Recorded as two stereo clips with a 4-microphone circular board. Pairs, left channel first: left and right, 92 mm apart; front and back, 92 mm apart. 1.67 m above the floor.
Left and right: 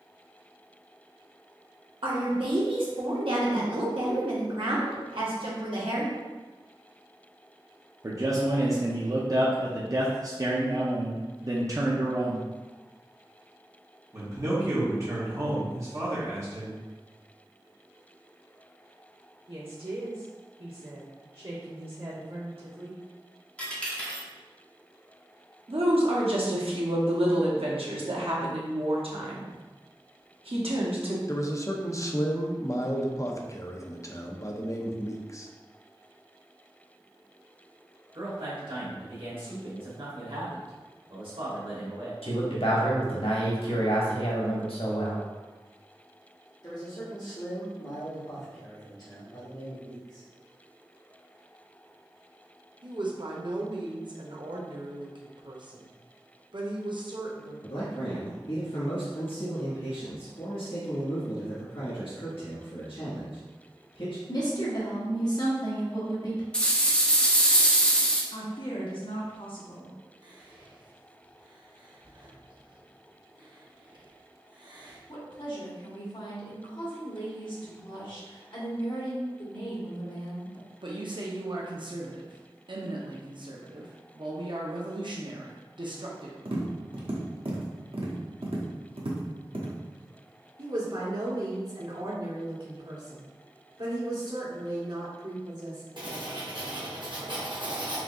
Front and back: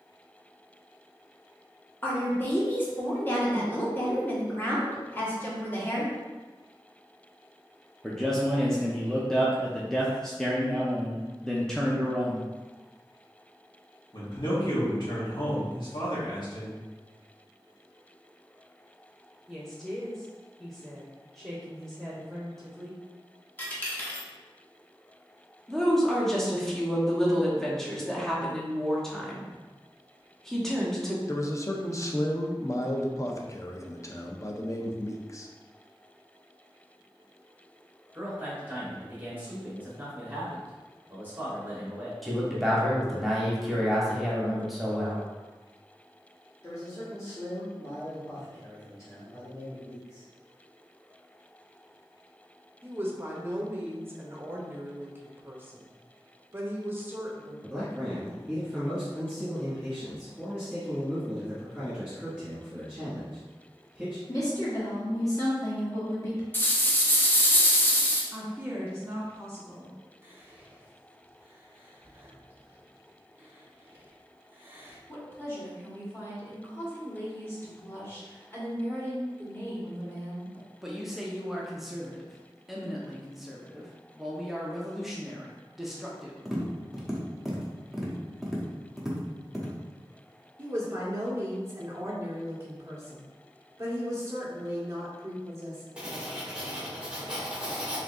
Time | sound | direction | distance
2.0 | a woman speaking | 70° right | 1.4 m
8.0 | a man speaking | 85° right | 0.6 m
14.1 | a man speaking | 35° right | 1.6 m
19.5 | a woman speaking | 85° right | 1.8 m
23.6 | a dropped coin | 30° left | 1.2 m
25.7 | a woman speaking | 85° right | 1.1 m
31.3 | a man speaking | 45° left | 0.6 m
38.1 | a man speaking | 110° right | 1.4 m
42.2 | a man speaking | 90° left | 1.2 m
46.6 | a man speaking | 50° left | 1.7 m
52.8 | a woman speaking | 115° right | 0.9 m
57.6 | a man speaking | 90° left | 1.6 m
64.3 | a woman speaking | 50° left | 1.3 m
66.5 | a rattle | 25° left | 0.7 m
68.3 | a woman speaking | 100° left | 1.2 m
70.2 | whispering | 115° right | 1.1 m
75.1 | a woman speaking | 65° left | 1.7 m
80.8 | a man speaking | 95° right | 0.6 m
86.5 | tapping | 95° right | 1.0 m
90.6 | a woman speaking | 125° right | 1.7 m
96.0 | writing | 100° right | 1.1 m